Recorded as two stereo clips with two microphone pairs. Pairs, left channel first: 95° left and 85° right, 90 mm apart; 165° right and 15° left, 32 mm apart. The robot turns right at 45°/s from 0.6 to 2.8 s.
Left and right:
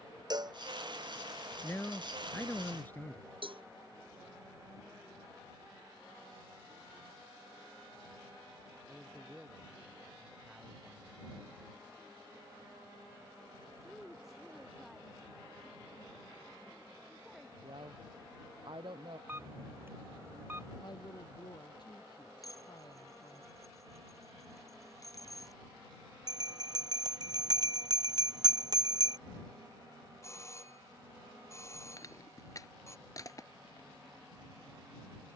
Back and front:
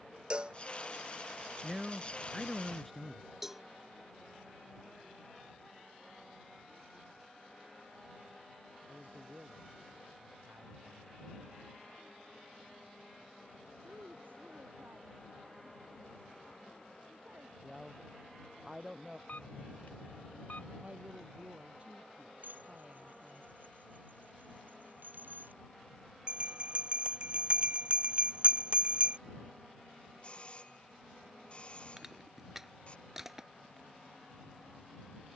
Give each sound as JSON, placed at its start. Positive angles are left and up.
{"t": 0.3, "sound": "a cowbell", "azimuth_deg": -45}
{"t": 1.6, "sound": "a man speaking", "azimuth_deg": 70}
{"t": 3.4, "sound": "a cowbell", "azimuth_deg": -65}
{"t": 8.9, "sound": "a man speaking", "azimuth_deg": -5}
{"t": 13.8, "sound": "a woman speaking", "azimuth_deg": 0}
{"t": 17.6, "sound": "a woman speaking", "azimuth_deg": -65}
{"t": 19.3, "sound": "a camera shutter", "azimuth_deg": -150}
{"t": 20.8, "sound": "a woman speaking", "azimuth_deg": 60}
{"t": 22.4, "sound": "dishes clattering", "azimuth_deg": 40}
{"t": 26.3, "sound": "a bell", "azimuth_deg": -40}
{"t": 30.2, "sound": "a doorbell", "azimuth_deg": 145}
{"t": 32.0, "sound": "crushing", "azimuth_deg": 85}